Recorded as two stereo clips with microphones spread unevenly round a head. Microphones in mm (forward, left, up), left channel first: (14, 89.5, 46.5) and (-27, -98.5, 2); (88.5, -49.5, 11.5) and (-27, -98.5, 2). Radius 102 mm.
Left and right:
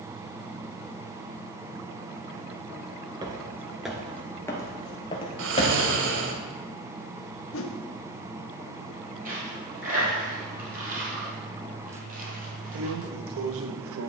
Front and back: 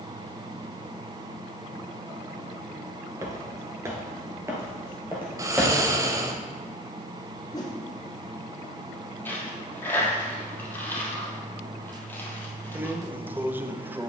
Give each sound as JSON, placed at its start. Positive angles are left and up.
{"t": 3.2, "sound": "footsteps", "azimuth_deg": -175, "distance_m": 1.0}
{"t": 5.4, "sound": "snoring", "azimuth_deg": -100, "distance_m": 1.0}
{"t": 7.5, "sound": "a whoosh", "azimuth_deg": 95, "distance_m": 0.8}
{"t": 9.2, "sound": "a dropped coin", "azimuth_deg": -50, "distance_m": 2.5}
{"t": 12.8, "sound": "a drawer", "azimuth_deg": -80, "distance_m": 0.6}